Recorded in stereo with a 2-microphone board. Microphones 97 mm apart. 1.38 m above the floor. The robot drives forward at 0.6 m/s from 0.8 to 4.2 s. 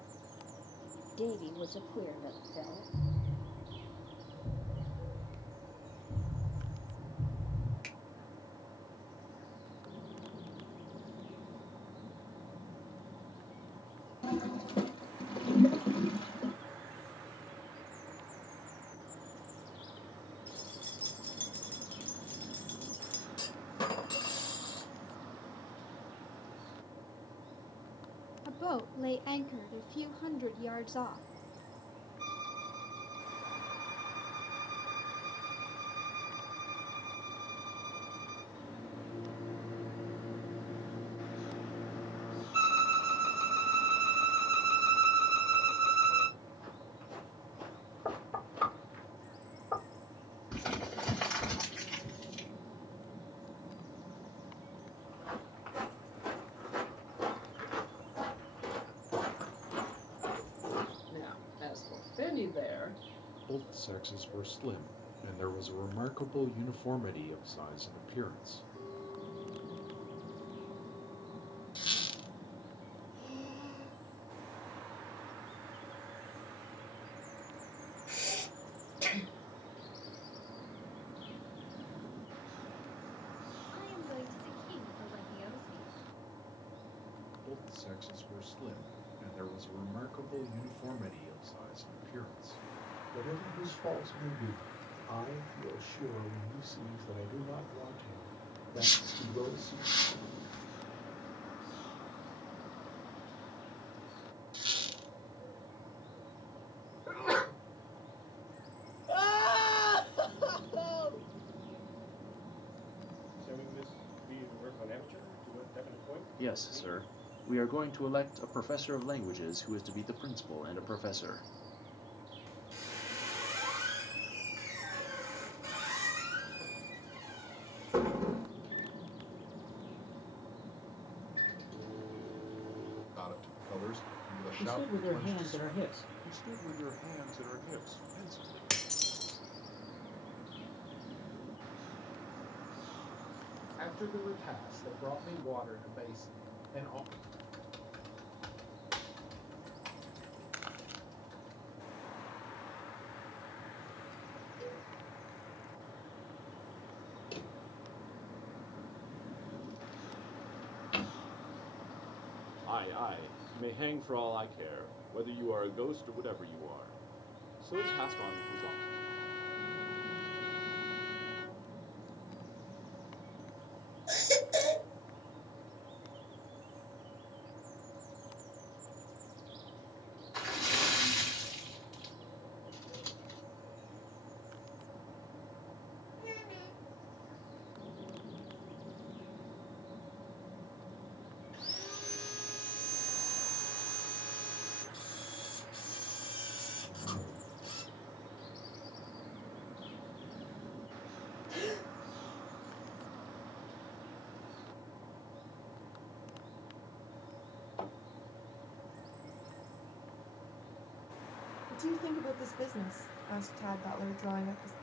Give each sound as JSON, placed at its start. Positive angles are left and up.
{"t": 1.2, "sound": "a woman speaking", "side_deg": 80, "distance_m": 0.5}
{"t": 2.9, "sound": "an explosion", "side_deg": 50, "distance_m": 2.0}
{"t": 7.8, "sound": "a finger snap", "side_deg": 10, "distance_m": 1.3}
{"t": 14.2, "sound": "a toilet flushing", "side_deg": 65, "distance_m": 1.0}
{"t": 20.5, "sound": "keys jangling", "side_deg": 20, "distance_m": 1.1}
{"t": 23.4, "sound": "a clunk", "side_deg": 50, "distance_m": 0.7}
{"t": 28.4, "sound": "a woman speaking", "side_deg": 50, "distance_m": 0.5}
{"t": 32.2, "sound": "a violin", "side_deg": -45, "distance_m": 0.6}
{"t": 38.5, "sound": "a microwave", "side_deg": 15, "distance_m": 2.5}
{"t": 42.5, "sound": "a violin", "side_deg": -30, "distance_m": 1.2}
{"t": 46.4, "sound": "footsteps", "side_deg": -5, "distance_m": 3.0}
{"t": 48.0, "sound": "knocking", "side_deg": 15, "distance_m": 4.0}
{"t": 50.5, "sound": "crumpling", "side_deg": 10, "distance_m": 4.0}
{"t": 55.0, "sound": "footsteps", "side_deg": -10, "distance_m": 4.0}
{"t": 61.1, "sound": "a woman speaking", "side_deg": 45, "distance_m": 1.7}
{"t": 63.5, "sound": "a man speaking", "side_deg": 65, "distance_m": 0.7}
{"t": 68.7, "sound": "a bell", "side_deg": 25, "distance_m": 4.5}
{"t": 71.8, "sound": "a squeak", "side_deg": 60, "distance_m": 0.7}
{"t": 73.1, "sound": "breathing", "side_deg": 15, "distance_m": 4.0}
{"t": 78.1, "sound": "breathing", "side_deg": 20, "distance_m": 4.0}
{"t": 83.7, "sound": "a woman speaking", "side_deg": 10, "distance_m": 4.5}
{"t": 87.5, "sound": "a man speaking", "side_deg": -5, "distance_m": 1.9}
{"t": 93.1, "sound": "a man speaking", "side_deg": 40, "distance_m": 2.5}
{"t": 98.8, "sound": "a whoosh", "side_deg": 50, "distance_m": 1.3}
{"t": 104.5, "sound": "a squeak", "side_deg": -55, "distance_m": 0.8}
{"t": 107.1, "sound": "a sneeze", "side_deg": 15, "distance_m": 1.3}
{"t": 109.1, "sound": "crying", "side_deg": 55, "distance_m": 0.6}
{"t": 113.3, "sound": "a man speaking", "side_deg": 15, "distance_m": 3.5}
{"t": 116.4, "sound": "a man speaking", "side_deg": 45, "distance_m": 0.7}
{"t": 122.5, "sound": "a squeak", "side_deg": -35, "distance_m": 1.1}
{"t": 128.6, "sound": "a microwave", "side_deg": -70, "distance_m": 1.2}
{"t": 133.2, "sound": "a man speaking", "side_deg": 10, "distance_m": 1.5}
{"t": 134.6, "sound": "a man speaking", "side_deg": 80, "distance_m": 0.8}
{"t": 136.2, "sound": "a man speaking", "side_deg": -40, "distance_m": 0.7}
{"t": 138.7, "sound": "dishes clattering", "side_deg": 5, "distance_m": 0.5}
{"t": 143.8, "sound": "a man speaking", "side_deg": 10, "distance_m": 0.9}
{"t": 147.1, "sound": "typing on a keyboard", "side_deg": -5, "distance_m": 3.5}
{"t": 150.5, "sound": "crumpling", "side_deg": -20, "distance_m": 0.5}
{"t": 154.6, "sound": "a cowbell", "side_deg": -10, "distance_m": 2.5}
{"t": 157.3, "sound": "a drawer", "side_deg": 60, "distance_m": 0.9}
{"t": 162.7, "sound": "a man speaking", "side_deg": -50, "distance_m": 0.6}
{"t": 167.7, "sound": "a trumpet", "side_deg": -5, "distance_m": 4.0}
{"t": 174.1, "sound": "a baby crying", "side_deg": -40, "distance_m": 1.2}
{"t": 180.3, "sound": "a splash", "side_deg": 0, "distance_m": 4.0}
{"t": 182.7, "sound": "scissors", "side_deg": 30, "distance_m": 3.0}
{"t": 186.2, "sound": "a child speaking", "side_deg": 55, "distance_m": 0.8}
{"t": 191.5, "sound": "sawing", "side_deg": 15, "distance_m": 3.0}
{"t": 194.9, "sound": "a camera shutter", "side_deg": 65, "distance_m": 1.2}
{"t": 196.8, "sound": "a whoosh", "side_deg": 40, "distance_m": 0.6}
{"t": 201.5, "sound": "a gasp", "side_deg": 5, "distance_m": 3.5}
{"t": 207.8, "sound": "a thud", "side_deg": 70, "distance_m": 1.6}
{"t": 211.7, "sound": "a woman speaking", "side_deg": 60, "distance_m": 0.8}